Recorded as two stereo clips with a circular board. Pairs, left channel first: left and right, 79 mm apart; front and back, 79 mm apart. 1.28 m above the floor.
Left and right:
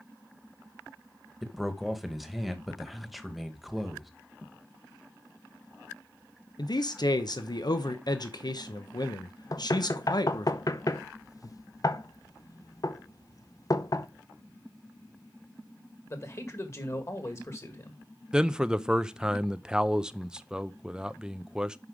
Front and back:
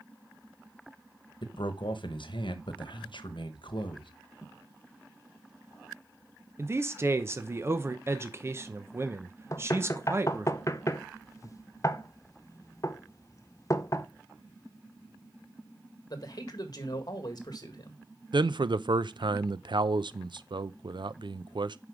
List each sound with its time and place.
1.4 s a man speaking: straight ahead, 1.1 m
6.6 s a man speaking: 125° left, 0.8 m
9.5 s knocking: 50° left, 0.6 m
16.1 s a man speaking: 35° left, 1.7 m
18.3 s a man speaking: 170° right, 0.5 m